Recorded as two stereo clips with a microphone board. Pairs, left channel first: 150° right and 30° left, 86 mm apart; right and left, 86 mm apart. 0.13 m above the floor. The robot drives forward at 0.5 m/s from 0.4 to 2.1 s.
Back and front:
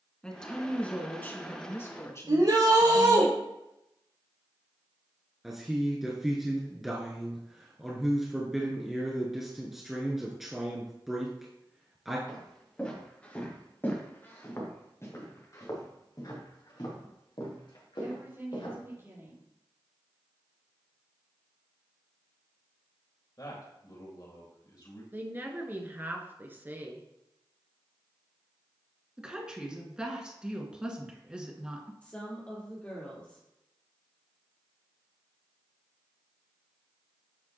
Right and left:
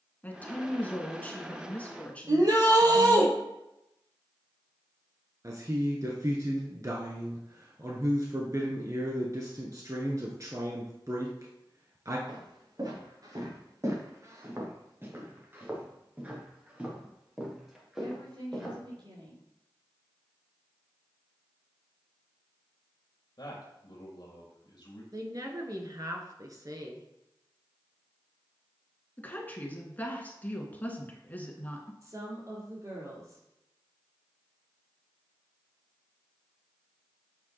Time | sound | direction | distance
0.2 | a woman speaking | 85° right | 1.6 m
2.3 | a shout | 60° left | 4 m
5.4 | a man speaking | 115° left | 1.5 m
12.3 | footsteps | 125° left | 3.5 m
18.0 | a woman speaking | 90° left | 4.5 m
23.4 | a man speaking | 115° right | 3.5 m
25.1 | a woman speaking | 85° left | 1.5 m
29.2 | a woman speaking | 40° right | 1.8 m
32.0 | a woman speaking | 135° left | 4 m